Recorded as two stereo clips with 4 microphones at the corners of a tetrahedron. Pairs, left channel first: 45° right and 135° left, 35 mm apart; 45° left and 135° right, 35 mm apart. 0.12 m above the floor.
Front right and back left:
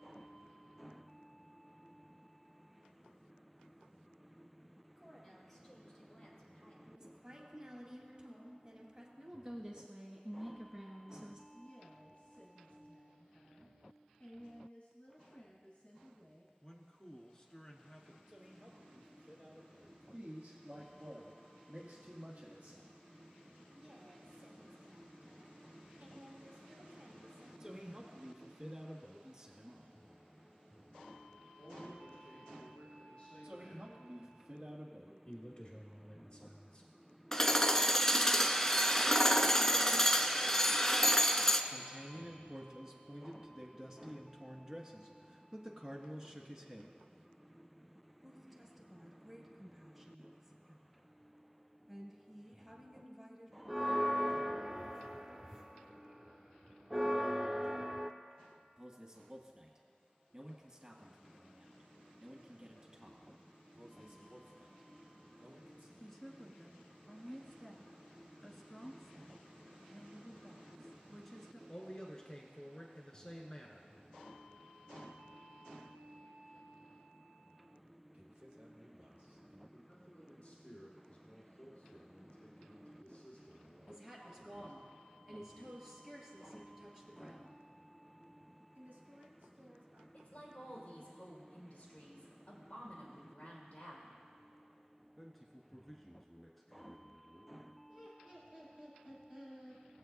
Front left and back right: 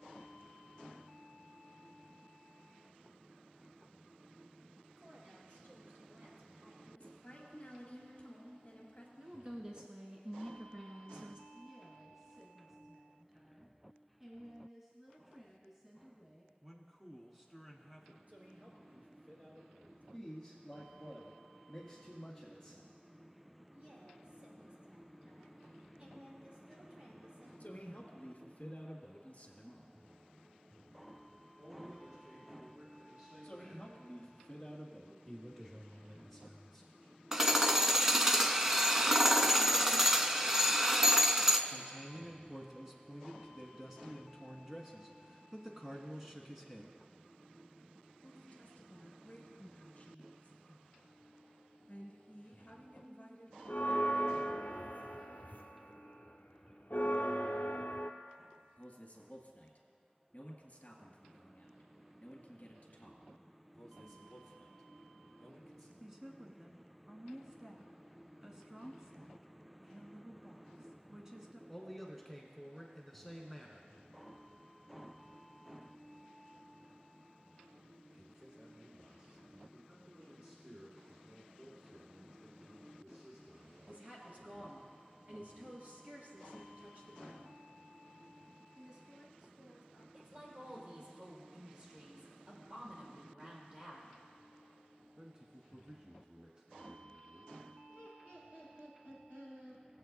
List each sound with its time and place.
5.0 s a woman speaking: 145° right, 2.5 m; by 6.8 s 110° right, 3.5 m
6.8 s a woman speaking: 85° left, 2.5 m
9.2 s a woman speaking: straight behind, 1.4 m
11.5 s a woman speaking: 65° right, 2.0 m
16.6 s a man speaking: 75° right, 1.0 m
18.3 s a man speaking: 160° right, 2.5 m
20.1 s a man speaking: 125° left, 2 m
23.7 s a woman speaking: 170° left, 4 m
27.6 s a man speaking: 80° left, 2 m
31.6 s a man speaking: 105° right, 4 m
33.4 s a man speaking: 125° left, 2 m
35.2 s a man speaking: 70° right, 1.6 m
37.3 s hammering: 85° right, 0.5 m
41.7 s a man speaking: 165° left, 1.1 m
48.2 s a woman speaking: 65° left, 1.5 m
53.7 s a bell: 65° left, 0.7 m
58.8 s a man speaking: 80° left, 2 m
63.7 s a man speaking: 140° left, 2.5 m
66.0 s a woman speaking: 110° right, 1.0 m
71.7 s a man speaking: 40° right, 1.3 m
78.1 s a man speaking: 165° left, 3 m
79.7 s a man speaking: 100° right, 3 m
83.9 s a woman speaking: 155° right, 2 m
88.8 s a woman speaking: 155° left, 4 m
90.1 s a woman speaking: 90° right, 3.5 m
95.2 s a man speaking: 130° right, 1.1 m
97.9 s laughter: 155° right, 4 m